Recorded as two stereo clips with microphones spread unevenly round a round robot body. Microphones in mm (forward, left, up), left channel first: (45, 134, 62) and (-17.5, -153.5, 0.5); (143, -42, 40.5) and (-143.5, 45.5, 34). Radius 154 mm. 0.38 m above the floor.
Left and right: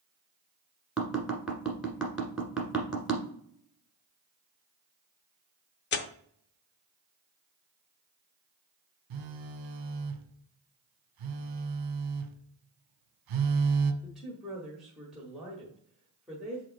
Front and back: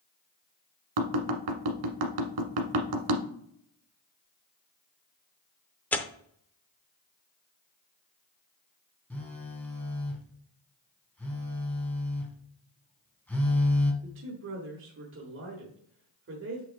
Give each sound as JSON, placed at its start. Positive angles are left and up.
{"t": 1.0, "sound": "tapping", "azimuth_deg": 170, "distance_m": 1.3}
{"t": 5.9, "sound": "tearing paper", "azimuth_deg": 65, "distance_m": 0.6}
{"t": 9.1, "sound": "a phone buzzing", "azimuth_deg": -100, "distance_m": 1.0}
{"t": 14.0, "sound": "a woman speaking", "azimuth_deg": 180, "distance_m": 1.4}